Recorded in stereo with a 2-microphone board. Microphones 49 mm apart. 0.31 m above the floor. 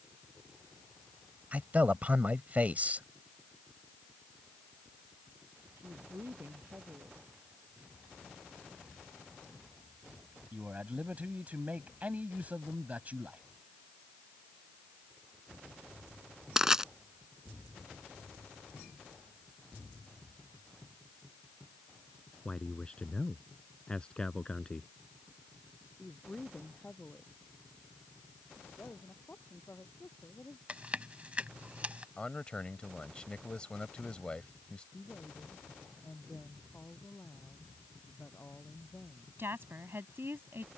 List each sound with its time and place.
1.5 s a man speaking: 35° right (ahead or behind)
5.8 s a woman speaking: 60° right (ahead or behind)
10.5 s a man speaking: 35° right (ahead or behind)
16.6 s crushing: 15° right (ahead or behind)
22.4 s a man speaking: 20° left (ahead or behind)
25.9 s a woman speaking: 30° left (ahead or behind)
28.6 s a woman speaking: 50° left (ahead or behind)
30.7 s chewing: 30° right (ahead or behind)
32.2 s a man speaking: 20° left (ahead or behind)
34.9 s a woman speaking: 45° left (ahead or behind)
39.4 s a woman speaking: 60° right (ahead or behind)